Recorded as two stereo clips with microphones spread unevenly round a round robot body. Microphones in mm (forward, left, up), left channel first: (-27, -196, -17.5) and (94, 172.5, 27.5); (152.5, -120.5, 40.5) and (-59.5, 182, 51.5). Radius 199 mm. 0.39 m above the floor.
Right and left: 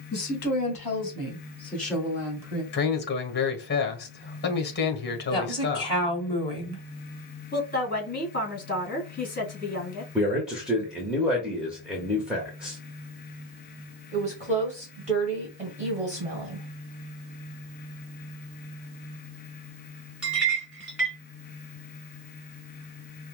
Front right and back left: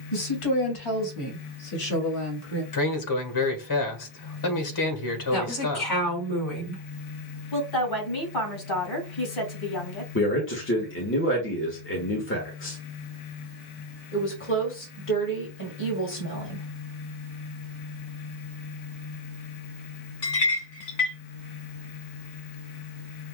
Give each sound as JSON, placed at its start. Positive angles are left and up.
{"t": 0.1, "sound": "a woman speaking", "azimuth_deg": -45, "distance_m": 2.5}
{"t": 2.7, "sound": "a man speaking", "azimuth_deg": -55, "distance_m": 1.5}
{"t": 5.3, "sound": "a woman speaking", "azimuth_deg": -35, "distance_m": 2.5}
{"t": 7.5, "sound": "a woman speaking", "azimuth_deg": -45, "distance_m": 2.5}
{"t": 10.2, "sound": "a man speaking", "azimuth_deg": -25, "distance_m": 1.2}
{"t": 14.1, "sound": "a woman speaking", "azimuth_deg": -5, "distance_m": 1.9}
{"t": 20.2, "sound": "a clink", "azimuth_deg": -15, "distance_m": 2.5}